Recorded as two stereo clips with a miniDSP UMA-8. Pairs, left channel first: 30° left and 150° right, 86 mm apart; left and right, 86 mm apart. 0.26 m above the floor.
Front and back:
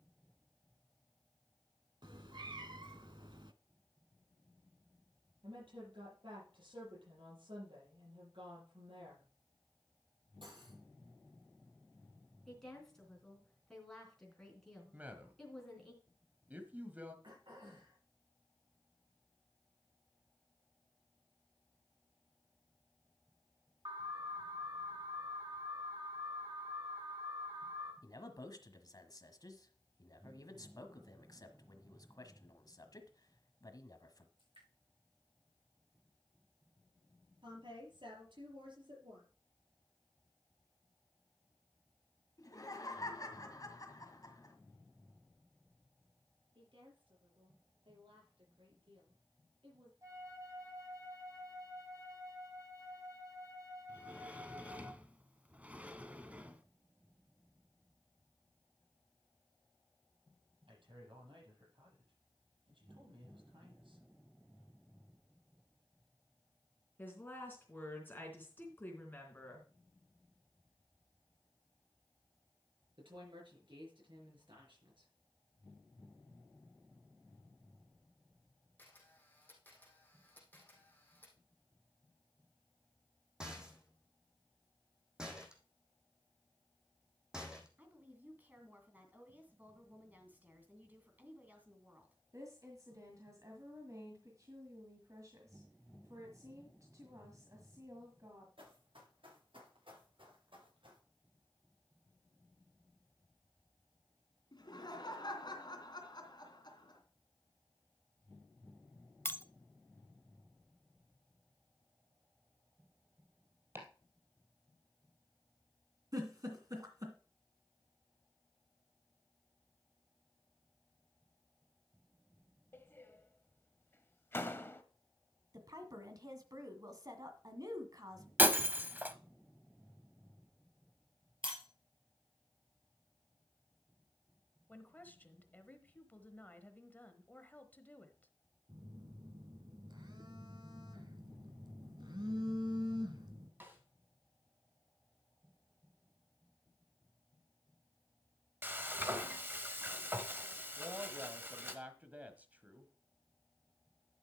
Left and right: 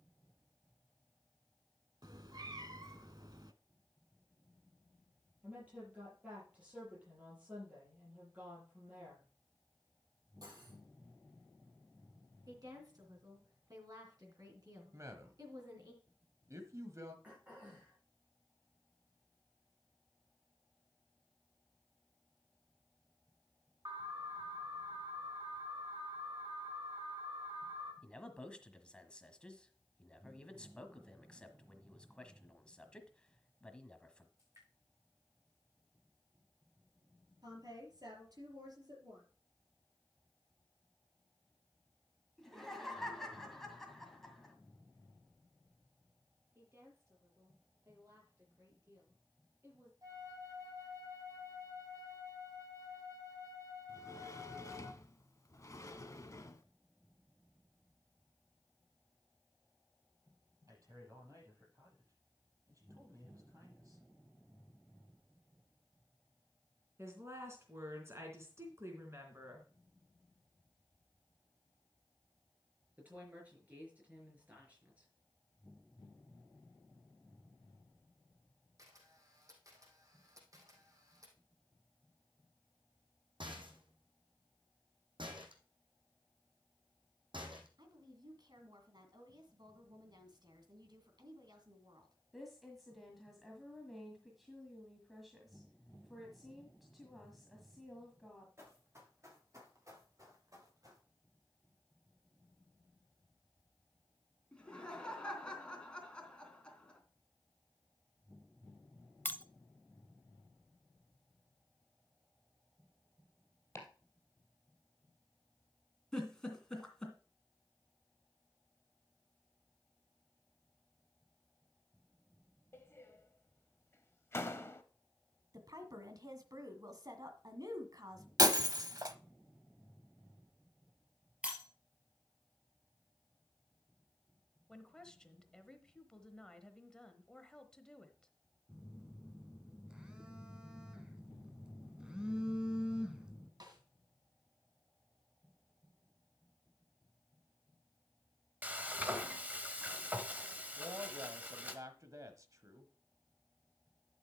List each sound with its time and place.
2.0 s a cat meowing: 125° right, 0.6 m
5.4 s a woman speaking: 160° right, 6 m
10.4 s cutlery clinking: 130° right, 4 m
12.5 s a woman speaking: 55° right, 3.5 m
14.9 s a man speaking: 95° right, 1.4 m
17.2 s throat clearing: 160° right, 6 m
23.9 s an alarm: 125° right, 4 m
28.0 s a man speaking: 15° left, 1.4 m
34.4 s dripping: 145° right, 7 m
37.4 s a woman speaking: 130° right, 5.5 m
42.4 s laughter: 5° left, 2.0 m
46.5 s a woman speaking: 145° right, 6.5 m
50.0 s a flute: 115° right, 2.5 m
53.9 s a sliding door: 140° left, 0.7 m
60.7 s a man speaking: 140° right, 7 m
67.0 s a woman speaking: 35° right, 3.5 m
73.0 s a woman speaking: 160° right, 5.5 m
78.8 s a camera shutter: 40° right, 3.5 m
83.4 s a rattle: 70° right, 2 m
87.8 s a woman speaking: 85° right, 2.5 m
92.3 s a woman speaking: 175° right, 1.9 m
98.6 s running footsteps: 150° right, 8 m; by 101.0 s 135° right, 6.5 m
104.5 s laughter: 15° left, 3 m
109.2 s breaking glass: 55° left, 0.5 m
113.8 s chopping: 150° left, 3 m
116.1 s a giggle: 170° left, 2 m
122.7 s a door slam: 65° left, 0.8 m
125.5 s a woman speaking: 120° right, 1.6 m
128.4 s breaking glass: 90° right, 0.7 m
131.4 s breaking glass: 165° right, 4 m
134.7 s a woman speaking: 25° left, 1.0 m
138.7 s a phone buzzing: 170° right, 1.4 m
143.6 s a snare drum: 90° right, 2.5 m
148.6 s frying: 130° right, 1.2 m
150.8 s a woman speaking: 90° right, 1.2 m